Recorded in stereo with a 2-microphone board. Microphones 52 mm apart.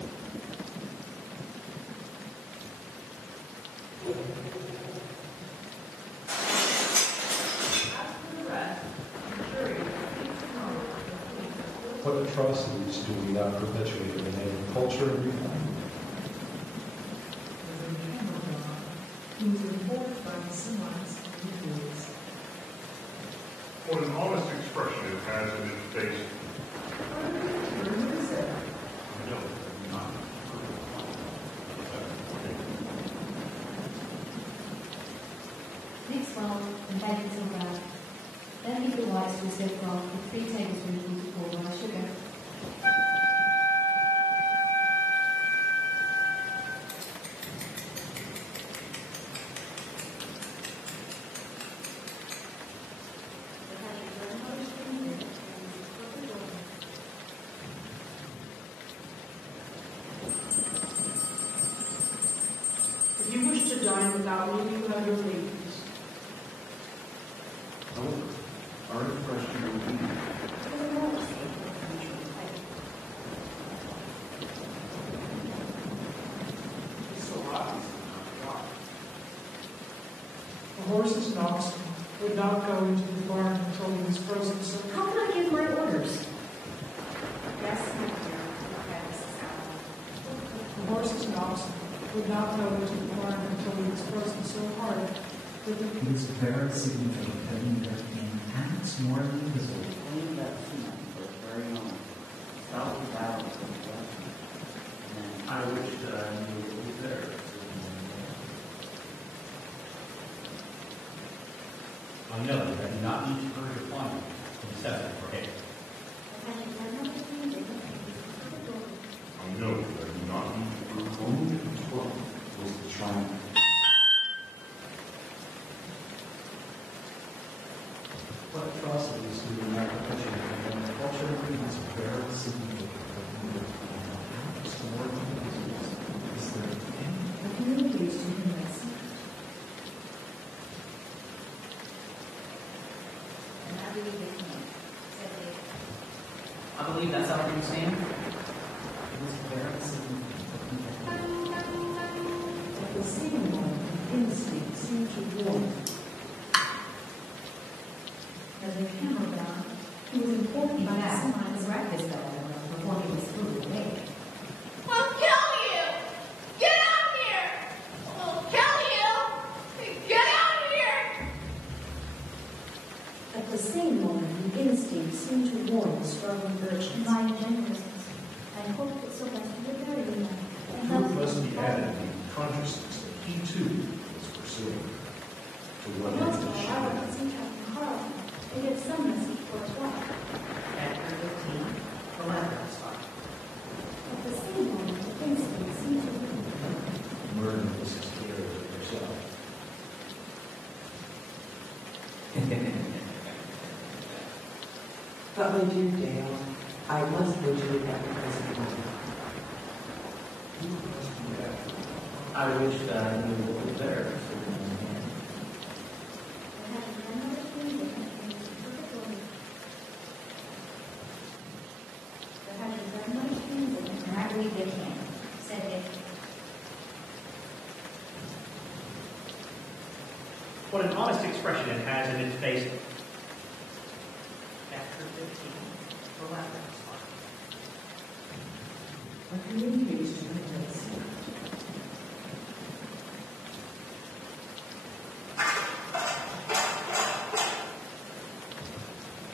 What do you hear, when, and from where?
4.0 s cutlery clinking: 55° left (ahead or behind), 1.3 m
6.3 s dishes clattering: 55° right (ahead or behind), 1.3 m
7.9 s a woman speaking: 35° right (ahead or behind), 1.4 m
12.0 s a man speaking: 5° left (ahead or behind), 1.2 m
17.6 s a woman speaking: 55° right (ahead or behind), 1.3 m
23.9 s a man speaking: 20° right (ahead or behind), 1.6 m
27.1 s a woman speaking: 20° right (ahead or behind), 1.9 m
29.1 s a man speaking: 30° right (ahead or behind), 1.3 m
36.1 s a woman speaking: 40° left (ahead or behind), 1.1 m
42.8 s a flute: 80° left, 0.5 m
46.9 s scissors: 20° left (ahead or behind), 0.6 m
53.7 s a woman speaking: 25° right (ahead or behind), 1.1 m
60.3 s a bell: 40° left (ahead or behind), 1.1 m
63.2 s a woman speaking: 25° right (ahead or behind), 1.0 m
67.9 s a man speaking: 30° right (ahead or behind), 1.2 m
70.6 s a woman speaking: 20° left (ahead or behind), 1.4 m
77.0 s a man speaking: 25° left (ahead or behind), 0.8 m
80.8 s a woman speaking: 15° right (ahead or behind), 1.1 m
84.9 s a woman speaking: 15° right (ahead or behind), 1.2 m
87.6 s a woman speaking: 5° right (ahead or behind), 1.8 m
90.8 s a woman speaking: centre (ahead or behind), 0.9 m
96.0 s a man speaking: 40° left (ahead or behind), 1.5 m
100.0 s a man speaking: 30° right (ahead or behind), 1.3 m
105.5 s a man speaking: 35° left (ahead or behind), 1.6 m
112.3 s a man speaking: 15° left (ahead or behind), 1.3 m
116.3 s a woman speaking: 25° right (ahead or behind), 1.2 m
119.4 s a man speaking: 20° left (ahead or behind), 1.3 m
121.2 s a man speaking: 30° left (ahead or behind), 1.0 m
123.5 s an alarm: 15° left (ahead or behind), 1.2 m
128.5 s a man speaking: 5° right (ahead or behind), 1.3 m
131.5 s a man speaking: 25° left (ahead or behind), 1.0 m
137.4 s a woman speaking: 35° right (ahead or behind), 1.6 m
143.6 s a woman speaking: 20° right (ahead or behind), 1.4 m
146.7 s a man speaking: 35° left (ahead or behind), 1.3 m
149.1 s a man speaking: 30° left (ahead or behind), 0.9 m
151.1 s a piano: centre (ahead or behind), 0.9 m
152.8 s a woman speaking: 20° left (ahead or behind), 0.9 m
155.9 s a pop: 10° right (ahead or behind), 0.5 m
158.6 s a woman speaking: 30° left (ahead or behind), 1.0 m
160.8 s a woman speaking: 30° left (ahead or behind), 1.2 m
164.9 s a shout: 25° left (ahead or behind), 0.8 m
171.2 s a thud: 50° right (ahead or behind), 1.7 m
173.3 s a woman speaking: 5° right (ahead or behind), 1.2 m
176.9 s a woman speaking: 40° right (ahead or behind), 1.8 m
180.8 s a man speaking: 10° left (ahead or behind), 1.2 m
186.0 s a woman speaking: centre (ahead or behind), 1.1 m
190.7 s a man speaking: 30° right (ahead or behind), 1.9 m
194.1 s a woman speaking: 40° left (ahead or behind), 1.1 m
196.3 s a man speaking: 50° right (ahead or behind), 1.6 m
202.3 s laughter: 35° left (ahead or behind), 1.0 m
205.4 s a woman speaking: 15° right (ahead or behind), 1.5 m
210.6 s a man speaking: 10° right (ahead or behind), 1.5 m
212.3 s a man speaking: 55° right (ahead or behind), 1.9 m
216.6 s a woman speaking: 20° left (ahead or behind), 1.0 m
222.5 s a woman speaking: 40° left (ahead or behind), 1.2 m
224.0 s a woman speaking: 10° right (ahead or behind), 1.9 m
230.7 s a man speaking: 5° left (ahead or behind), 0.9 m
234.7 s a man speaking: centre (ahead or behind), 1.3 m
239.3 s a woman speaking: 30° left (ahead or behind), 1.2 m
245.4 s a dropped coin: 85° right, 1.0 m